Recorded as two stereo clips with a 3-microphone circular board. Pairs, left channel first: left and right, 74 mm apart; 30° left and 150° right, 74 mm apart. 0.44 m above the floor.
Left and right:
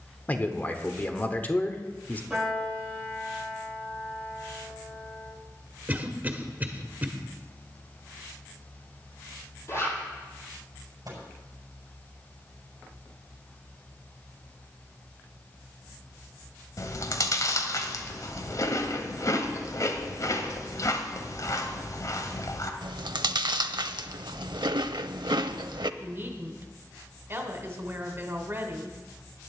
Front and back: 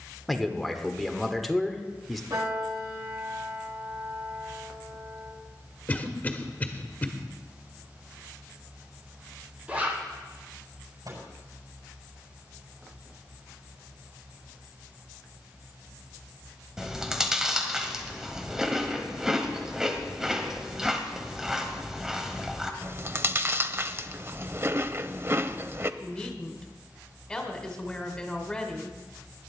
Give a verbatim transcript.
My good wife will be a mother to her. He's... You needn't. Ella is aware of it already.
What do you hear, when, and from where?
0.3 s a man speaking: 120° left, 1.2 m
2.3 s a piano: 175° right, 7.5 m
5.9 s a cough: 30° right, 1.4 m
9.7 s a zipper: 140° left, 7.5 m
11.1 s a microwave: 125° right, 7 m
16.8 s chewing: 130° left, 1.3 m
22.8 s chewing: 95° right, 0.6 m
26.0 s a woman speaking: 45° right, 1.8 m